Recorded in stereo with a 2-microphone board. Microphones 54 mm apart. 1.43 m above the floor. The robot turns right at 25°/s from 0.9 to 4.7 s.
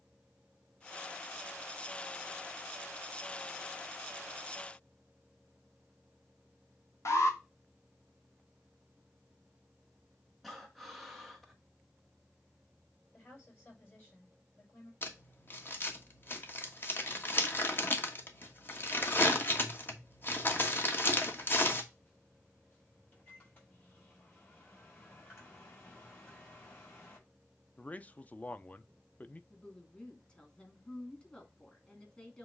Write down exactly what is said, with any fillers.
House of Supposition, the glimmer. The race was a long one, but ne- the Boolaroo tells them whom to vote for, and if they don't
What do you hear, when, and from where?
7.0 s an alarm: 65° left (ahead or behind), 1.8 m
10.4 s breathing: centre (ahead or behind), 1.2 m
13.1 s a woman speaking: 40° left (ahead or behind), 5.5 m
15.0 s crumpling: 40° left (ahead or behind), 1.3 m
21.9 s a microwave: 35° left (ahead or behind), 4.5 m
27.8 s a man speaking: 30° left (ahead or behind), 0.6 m
29.5 s a woman speaking: 25° left (ahead or behind), 2.5 m